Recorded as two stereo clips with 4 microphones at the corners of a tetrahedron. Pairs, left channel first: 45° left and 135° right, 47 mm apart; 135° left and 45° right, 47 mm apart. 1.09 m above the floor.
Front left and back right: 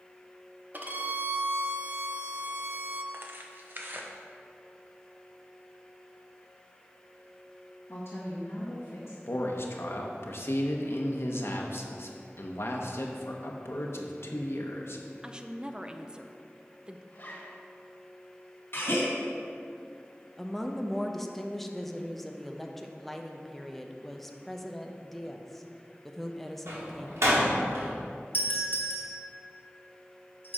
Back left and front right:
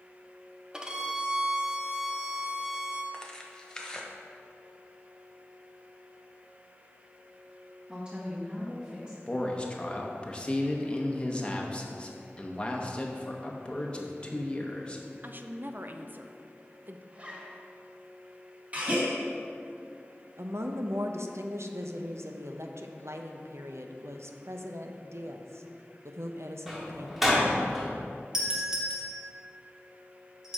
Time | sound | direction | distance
0.7 | a violin | 115° right | 0.8 m
3.1 | tearing paper | 155° right | 0.9 m
7.9 | a woman speaking | 25° left | 1.7 m
9.3 | a man speaking | 70° left | 0.8 m
15.2 | a woman speaking | 70° right | 0.5 m
17.1 | a zipper | 10° left | 1.3 m
18.7 | a gasp | 15° left | 2.5 m
20.4 | a woman speaking | 40° right | 0.7 m
26.7 | a door slam | 135° right | 1.7 m
28.3 | a doorbell | 30° left | 1.8 m